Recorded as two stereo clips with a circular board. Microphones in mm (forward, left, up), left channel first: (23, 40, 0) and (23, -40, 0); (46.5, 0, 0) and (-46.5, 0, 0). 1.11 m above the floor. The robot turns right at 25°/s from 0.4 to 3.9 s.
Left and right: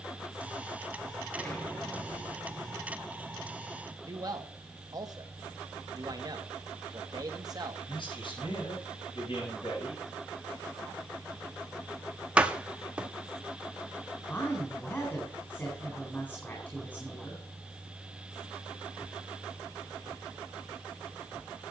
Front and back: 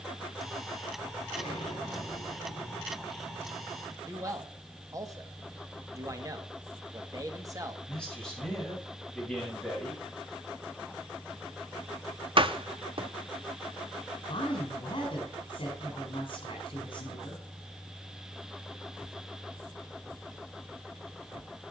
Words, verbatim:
Do well. Also, do I know that they themselves... Mister Smith, began Betty. Fine weather, said Uncle Muskrat to his neighbor.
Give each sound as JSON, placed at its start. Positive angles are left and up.
{"t": 1.4, "sound": "an explosion", "azimuth_deg": 5, "distance_m": 7.0}
{"t": 4.1, "sound": "a man speaking", "azimuth_deg": -130, "distance_m": 1.9}
{"t": 7.9, "sound": "a man speaking", "azimuth_deg": 80, "distance_m": 8.5}
{"t": 12.4, "sound": "a door slam", "azimuth_deg": -165, "distance_m": 1.0}
{"t": 14.3, "sound": "a woman speaking", "azimuth_deg": 20, "distance_m": 4.0}